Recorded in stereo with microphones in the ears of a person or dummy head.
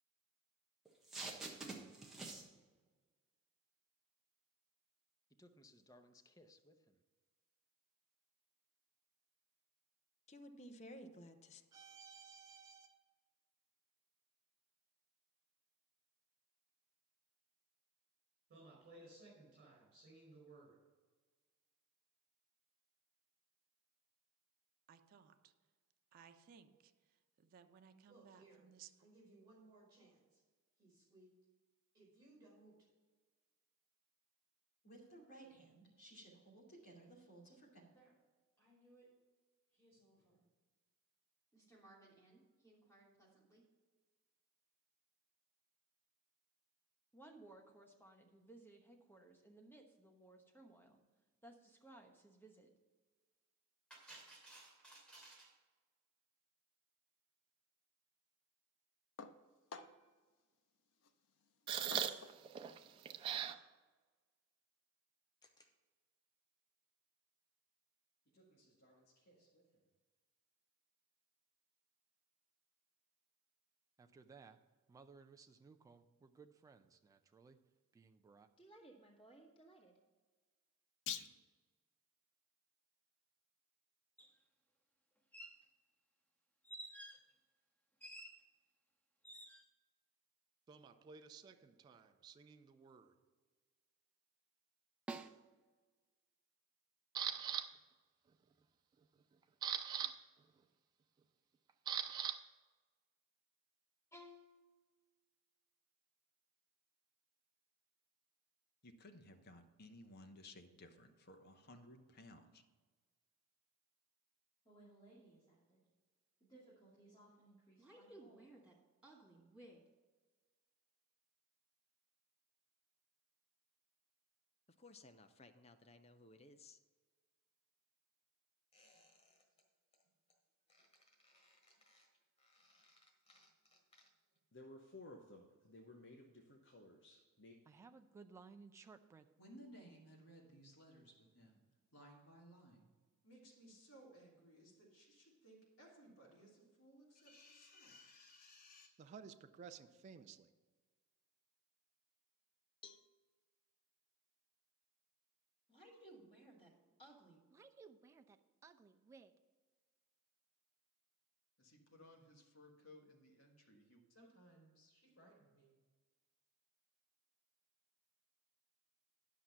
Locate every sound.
0.8 s tape being pulled: 5° right (ahead or behind), 1.4 m
5.3 s a man speaking: 20° left (ahead or behind), 0.7 m
10.3 s a woman speaking: 40° left (ahead or behind), 0.9 m
11.7 s a violin: 20° right (ahead or behind), 0.7 m
18.5 s a man speaking: 50° right (ahead or behind), 4.5 m
24.9 s a woman speaking: 50° right (ahead or behind), 0.9 m
28.1 s a woman speaking: 25° right (ahead or behind), 5.5 m
34.8 s a woman speaking: 45° left (ahead or behind), 2.5 m
37.9 s a woman speaking: 10° left (ahead or behind), 5.5 m
41.5 s a woman speaking: 15° left (ahead or behind), 3 m
47.1 s a woman speaking: 10° left (ahead or behind), 1.1 m
53.9 s cutlery clinking: 5° left (ahead or behind), 3 m
59.2 s dishes clattering: 75° left (ahead or behind), 0.7 m
61.7 s a gasp: 30° right (ahead or behind), 0.7 m
65.4 s a camera shutter: 20° left (ahead or behind), 0.8 m
68.2 s a man speaking: 45° left (ahead or behind), 2 m
74.0 s a man speaking: 20° right (ahead or behind), 0.6 m
78.6 s a woman speaking: 30° left (ahead or behind), 1.8 m
81.1 s a clunk: 70° left (ahead or behind), 0.6 m
84.2 s a squeak: 5° left (ahead or behind), 0.8 m
90.7 s a man speaking: 25° right (ahead or behind), 0.7 m
95.1 s a snare drum: 5° right (ahead or behind), 0.6 m
97.2 s a camera shutter: 25° right (ahead or behind), 0.6 m
104.1 s a violin: 10° left (ahead or behind), 0.9 m
108.8 s a man speaking: 55° left (ahead or behind), 1.1 m
114.7 s a woman speaking: 20° left (ahead or behind), 2.5 m
117.8 s a woman speaking: 5° right (ahead or behind), 1.6 m
124.7 s a man speaking: 30° left (ahead or behind), 0.5 m
128.7 s a squeak: 35° left (ahead or behind), 1.6 m
134.5 s a man speaking: 55° left (ahead or behind), 0.9 m
137.7 s a woman speaking: 15° right (ahead or behind), 0.5 m
139.4 s a woman speaking: 75° left (ahead or behind), 1.9 m
143.2 s a woman speaking: 70° left (ahead or behind), 3.5 m
147.2 s cutlery clinking: 50° left (ahead or behind), 1.0 m
149.0 s a man speaking: 35° right (ahead or behind), 0.6 m
152.8 s a cowbell: 30° left (ahead or behind), 0.5 m
155.7 s a woman speaking: 30° left (ahead or behind), 2 m
157.5 s a woman speaking: 15° right (ahead or behind), 0.6 m
161.6 s a man speaking: 70° left (ahead or behind), 1.5 m
164.1 s a woman speaking: 90° left, 3 m